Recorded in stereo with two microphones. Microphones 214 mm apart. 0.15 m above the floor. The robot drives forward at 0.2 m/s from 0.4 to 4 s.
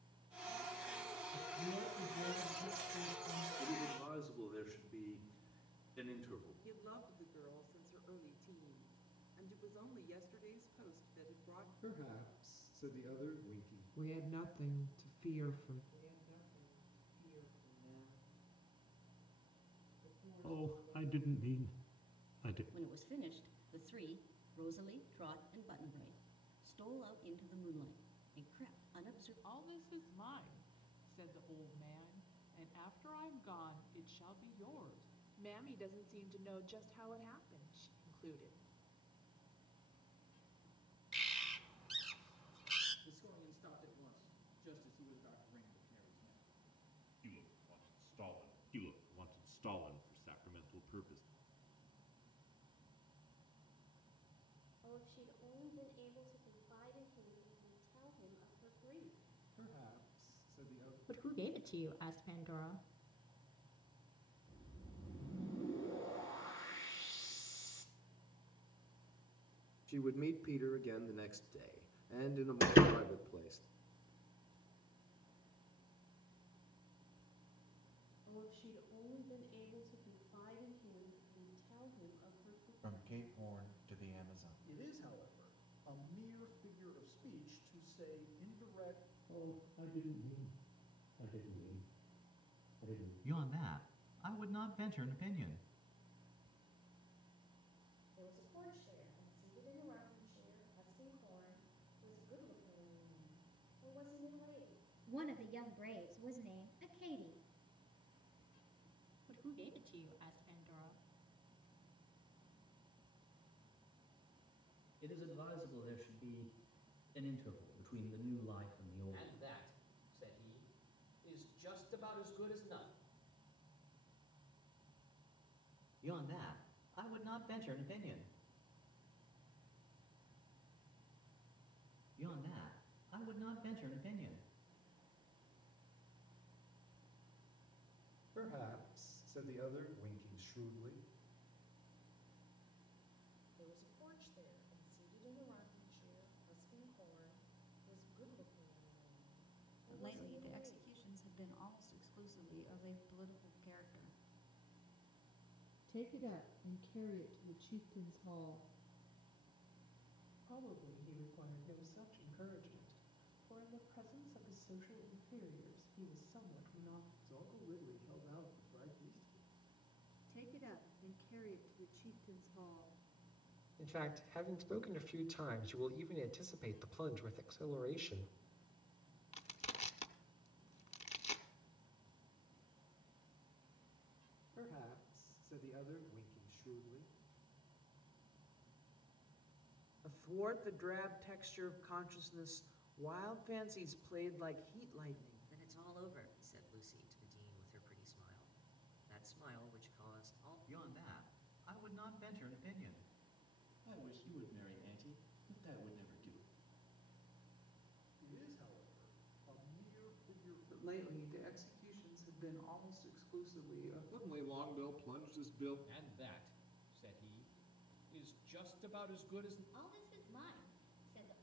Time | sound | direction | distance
1.3 | a woman speaking | 50° left (ahead or behind) | 5.5 m
3.6 | a man speaking | 5° left (ahead or behind) | 7.5 m
6.6 | a woman speaking | 10° left (ahead or behind) | 2 m
11.8 | a man speaking | 45° left (ahead or behind) | 5.5 m
14.0 | a woman speaking | 30° left (ahead or behind) | 1.2 m
15.9 | a woman speaking | 40° right (ahead or behind) | 10 m
20.4 | a man speaking | 30° left (ahead or behind) | 1.2 m
22.7 | a woman speaking | 30° right (ahead or behind) | 1.1 m
29.4 | a woman speaking | 25° left (ahead or behind) | 1.0 m
35.4 | a woman speaking | centre (ahead or behind) | 1.1 m
41.1 | a bird | centre (ahead or behind) | 0.7 m
43.0 | a man speaking | 45° left (ahead or behind) | 5.5 m
47.2 | a man speaking | 30° right (ahead or behind) | 3.5 m
48.7 | a man speaking | 40° left (ahead or behind) | 1.4 m
54.8 | a woman speaking | 15° right (ahead or behind) | 4 m
59.6 | a man speaking | 30° right (ahead or behind) | 4 m
61.1 | a woman speaking | 15° left (ahead or behind) | 1.1 m
64.5 | a whoosh | 15° left (ahead or behind) | 1.7 m
69.9 | a man speaking | 15° left (ahead or behind) | 1.2 m
72.6 | a door slam | 40° right (ahead or behind) | 1.4 m
78.3 | a woman speaking | 30° left (ahead or behind) | 5 m
82.8 | a man speaking | 25° right (ahead or behind) | 3.5 m
84.7 | a man speaking | 30° left (ahead or behind) | 5 m
89.3 | a man speaking | 50° left (ahead or behind) | 6.5 m
93.2 | a man speaking | 5° right (ahead or behind) | 1.2 m
98.2 | a woman speaking | 20° right (ahead or behind) | 6 m
105.1 | a woman speaking | 45° right (ahead or behind) | 2.5 m
109.3 | a woman speaking | 25° right (ahead or behind) | 1.3 m
115.0 | a man speaking | 30° left (ahead or behind) | 2.5 m
119.1 | a man speaking | 20° left (ahead or behind) | 9 m
126.0 | a man speaking | 15° right (ahead or behind) | 3.5 m
132.2 | a man speaking | 30° right (ahead or behind) | 3 m
138.3 | a man speaking | 15° right (ahead or behind) | 4.5 m
143.6 | a woman speaking | 20° right (ahead or behind) | 4.5 m
149.9 | a woman speaking | 15° left (ahead or behind) | 1.0 m
155.9 | a woman speaking | 55° left (ahead or behind) | 3.5 m
160.5 | a woman speaking | 35° left (ahead or behind) | 6 m
167.2 | a man speaking | 10° right (ahead or behind) | 4 m
170.3 | a woman speaking | 15° left (ahead or behind) | 1.6 m
173.8 | a man speaking | 5° right (ahead or behind) | 1.5 m
179.3 | crushing | 30° left (ahead or behind) | 0.5 m
184.6 | a man speaking | 10° left (ahead or behind) | 4 m
190.0 | a woman speaking | 10° right (ahead or behind) | 1.3 m
195.5 | a man speaking | 15° right (ahead or behind) | 2 m
200.7 | a man speaking | 20° right (ahead or behind) | 2 m
203.8 | a man speaking | 30° right (ahead or behind) | 5 m
208.2 | a man speaking | 15° right (ahead or behind) | 4.5 m
210.7 | a woman speaking | 10° left (ahead or behind) | 7 m
214.1 | a man speaking | 30° right (ahead or behind) | 2.0 m
215.9 | a man speaking | 25° right (ahead or behind) | 2.5 m
219.7 | a woman speaking | 30° left (ahead or behind) | 4.5 m